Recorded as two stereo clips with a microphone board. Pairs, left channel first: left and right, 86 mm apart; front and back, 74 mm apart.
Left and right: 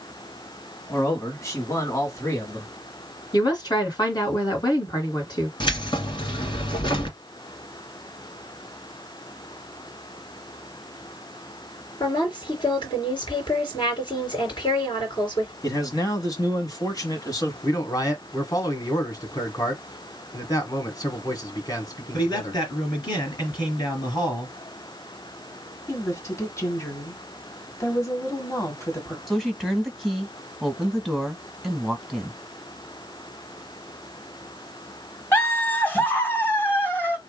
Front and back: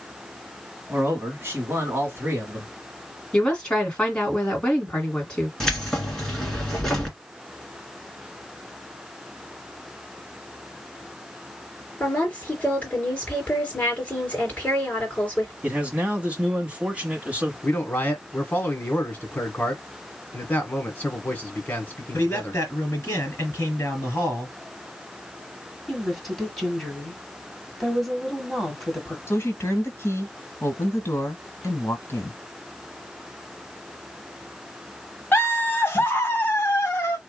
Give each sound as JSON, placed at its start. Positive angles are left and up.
{"t": 0.9, "sound": "a man speaking", "azimuth_deg": 135, "distance_m": 1.7}
{"t": 3.3, "sound": "a woman speaking", "azimuth_deg": 75, "distance_m": 2.5}
{"t": 5.6, "sound": "keys jangling", "azimuth_deg": 80, "distance_m": 1.8}
{"t": 12.0, "sound": "a woman speaking", "azimuth_deg": 75, "distance_m": 3.0}
{"t": 15.6, "sound": "a man speaking", "azimuth_deg": 115, "distance_m": 1.4}
{"t": 17.6, "sound": "a man speaking", "azimuth_deg": 60, "distance_m": 1.7}
{"t": 22.1, "sound": "a man speaking", "azimuth_deg": 60, "distance_m": 2.5}
{"t": 25.9, "sound": "a woman speaking", "azimuth_deg": 85, "distance_m": 1.8}
{"t": 29.3, "sound": "a woman speaking", "azimuth_deg": 5, "distance_m": 1.3}
{"t": 35.3, "sound": "laughter", "azimuth_deg": 40, "distance_m": 1.9}